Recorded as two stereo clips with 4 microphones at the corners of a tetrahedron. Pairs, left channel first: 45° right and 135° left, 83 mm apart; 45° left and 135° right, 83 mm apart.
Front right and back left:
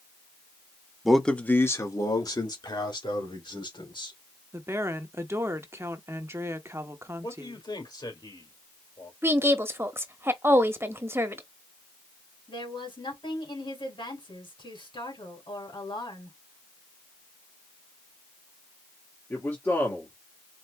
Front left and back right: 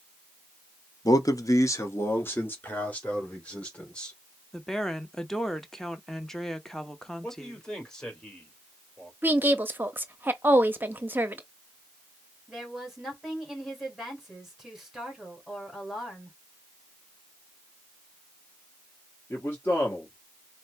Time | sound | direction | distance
1.1 | a man speaking | 50° left | 0.8 m
4.5 | a woman speaking | 130° left | 0.7 m
7.2 | a man speaking | 35° right | 2 m
9.2 | a woman speaking | 175° left | 0.8 m
12.5 | a woman speaking | 50° right | 3 m
19.3 | a man speaking | straight ahead | 1.3 m